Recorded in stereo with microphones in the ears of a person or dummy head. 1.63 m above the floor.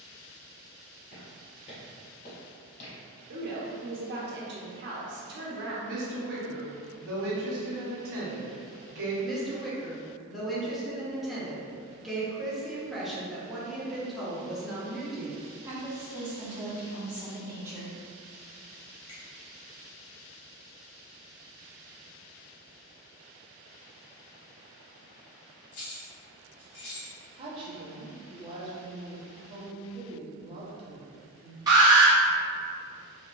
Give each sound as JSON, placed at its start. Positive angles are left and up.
{"t": 1.1, "sound": "footsteps", "side_deg": 35, "distance_m": 1.9}
{"t": 3.3, "sound": "a woman speaking", "side_deg": -60, "distance_m": 1.2}
{"t": 5.8, "sound": "a woman speaking", "side_deg": -75, "distance_m": 1.2}
{"t": 9.2, "sound": "a woman speaking", "side_deg": -5, "distance_m": 1.1}
{"t": 15.6, "sound": "a woman speaking", "side_deg": -15, "distance_m": 1.2}
{"t": 19.1, "sound": "a finger snap", "side_deg": 55, "distance_m": 1.1}
{"t": 25.7, "sound": "keys jangling", "side_deg": 55, "distance_m": 1.3}
{"t": 27.4, "sound": "a woman speaking", "side_deg": -35, "distance_m": 1.2}
{"t": 31.7, "sound": "an alarm", "side_deg": -25, "distance_m": 1.7}